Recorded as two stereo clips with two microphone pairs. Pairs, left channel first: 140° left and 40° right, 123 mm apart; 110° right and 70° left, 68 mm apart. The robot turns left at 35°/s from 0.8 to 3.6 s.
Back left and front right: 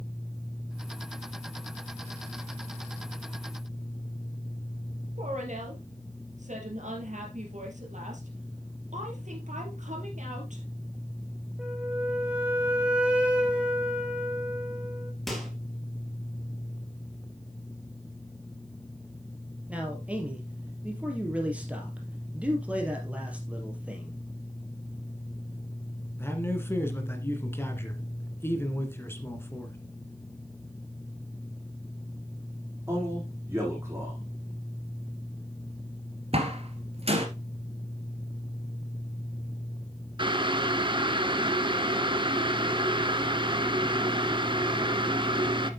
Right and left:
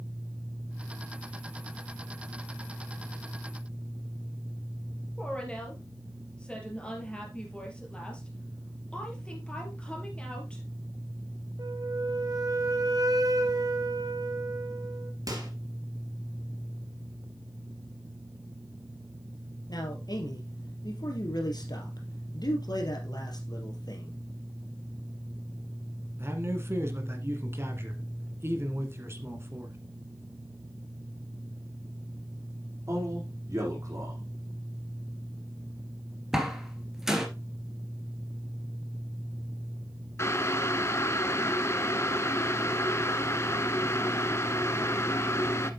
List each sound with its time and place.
5.2 s a woman speaking: 35° right, 3 m
11.6 s a flute: 40° left, 1.2 m
15.3 s a microwave: 50° left, 2.5 m
19.7 s a man speaking: 120° right, 3 m
26.2 s a man speaking: 80° left, 1.8 m
32.9 s a man speaking: 30° left, 5 m
36.3 s a door slam: 10° right, 1.9 m
40.2 s boiling: 75° right, 0.8 m